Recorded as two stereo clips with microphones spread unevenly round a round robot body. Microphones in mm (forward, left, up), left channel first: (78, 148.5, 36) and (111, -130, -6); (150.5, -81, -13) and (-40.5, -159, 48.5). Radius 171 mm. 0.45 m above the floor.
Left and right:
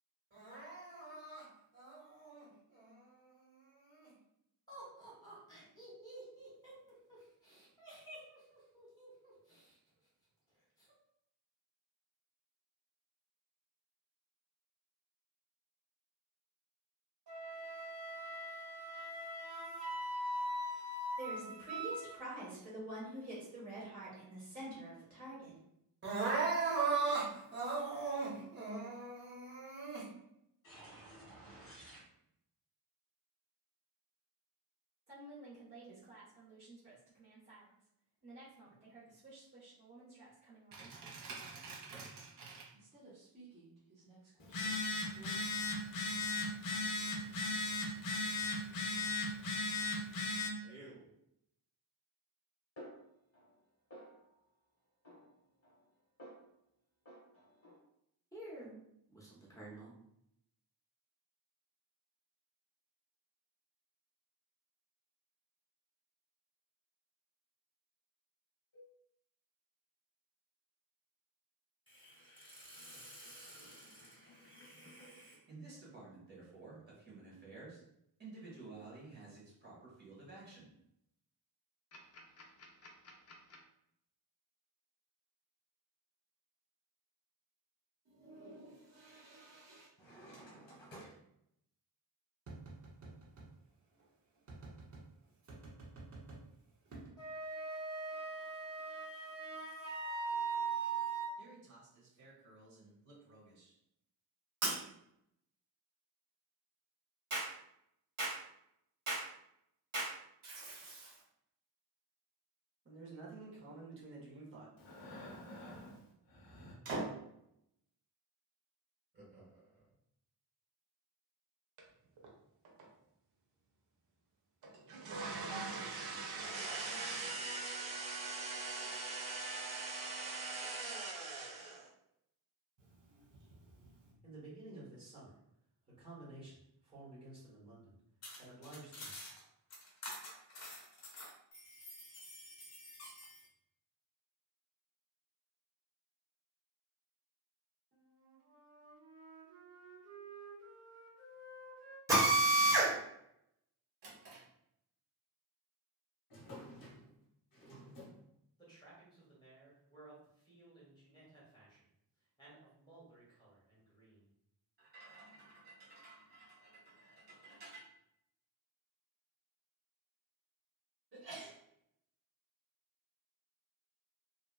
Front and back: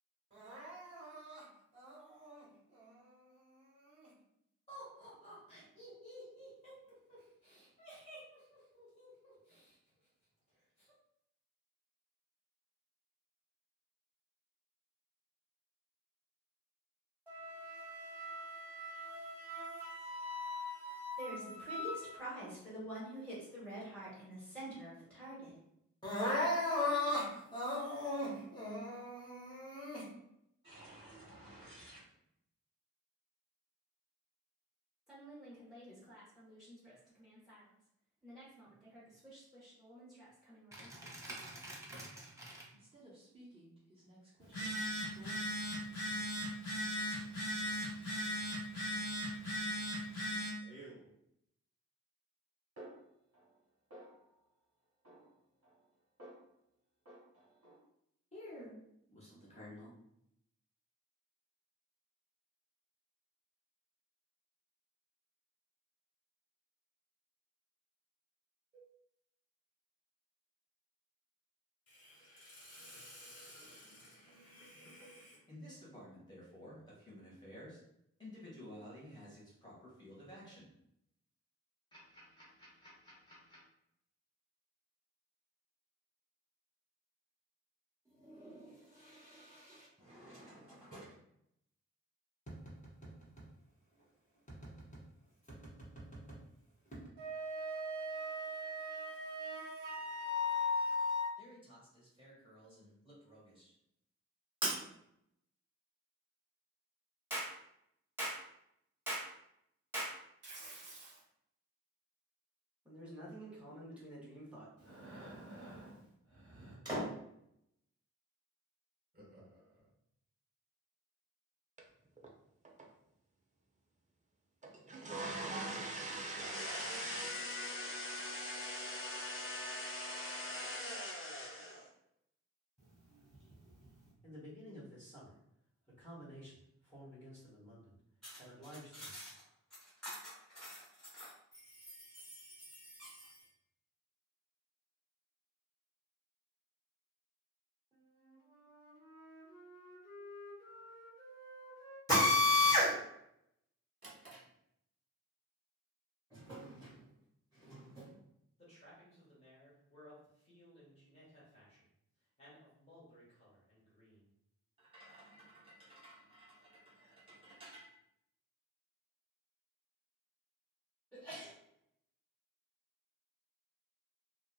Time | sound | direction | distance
0.3 | crying | 95° right | 1.9 m
4.7 | laughter | 15° left | 1.8 m
17.3 | a flute | 70° right | 1.7 m
21.2 | a woman speaking | 45° right | 1.8 m
26.0 | crying | 35° right | 1.2 m
30.6 | a whoosh | 130° left | 1.4 m
35.1 | a woman speaking | 55° right | 1.2 m
40.7 | typing on a keyboard | 80° right | 0.9 m
42.7 | a woman speaking | 85° right | 0.8 m
44.4 | a phone buzzing | 75° left | 0.5 m
50.6 | a man speaking | 100° right | 1.1 m
52.8 | a snare drum | 150° left | 0.7 m
58.3 | a man speaking | 10° left | 1.1 m
68.7 | a cowbell | 135° left | 0.9 m
71.9 | a hiss | 25° left | 1.2 m
75.5 | a man speaking | 40° right | 1.6 m
81.9 | ticking | 65° left | 0.5 m
88.0 | a toilet flushing | 65° right | 1.7 m
90.0 | a drawer | 125° left | 0.8 m
92.5 | tapping | 40° right | 1.2 m
97.2 | a flute | straight behind | 0.5 m
101.4 | a man speaking | 85° right | 1.8 m
104.6 | breaking glass | 85° right | 1.4 m
107.3 | a clap | 70° right | 1.7 m
110.4 | tearing paper | 120° right | 1.0 m
112.8 | a man speaking | 60° right | 1.1 m
114.8 | breathing | 105° left | 0.6 m
116.8 | a door slam | 80° right | 1.6 m
119.1 | laughter | 110° right | 1.4 m
121.8 | a toilet flushing | 90° right | 0.6 m
126.3 | a blender | 10° right | 0.7 m
132.8 | an alarm clock | 65° right | 1.9 m
134.2 | a man speaking | 35° right | 1.6 m
138.2 | cutlery clinking | 90° left | 0.7 m
141.5 | a chime | 130° left | 0.7 m
143.0 | a squeak | 105° left | 0.8 m
147.9 | a flute | 70° right | 1.9 m
152.1 | a drill | 20° right | 1.6 m
154.0 | a drawer | 105° right | 1.5 m
156.3 | a drawer | 115° left | 0.7 m
158.6 | a man speaking | 15° left | 1.5 m
164.8 | a rattle | 80° right | 1.1 m
171.1 | a sneeze | 50° right | 2.0 m